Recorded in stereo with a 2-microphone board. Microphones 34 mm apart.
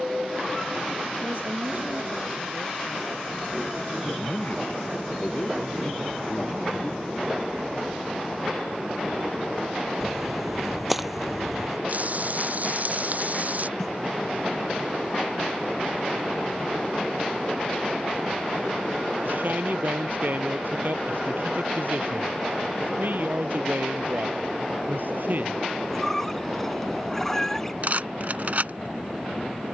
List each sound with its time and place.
1.2 s a woman speaking: 50° right (ahead or behind)
4.0 s a man speaking: 50° left (ahead or behind)
10.0 s a splash: 5° right (ahead or behind)
11.9 s frying: 50° right (ahead or behind)
13.8 s a snare drum: 10° left (ahead or behind)
19.2 s a man speaking: 60° right (ahead or behind)
25.9 s a squeak: 10° left (ahead or behind)
27.8 s a rattle: 55° right (ahead or behind)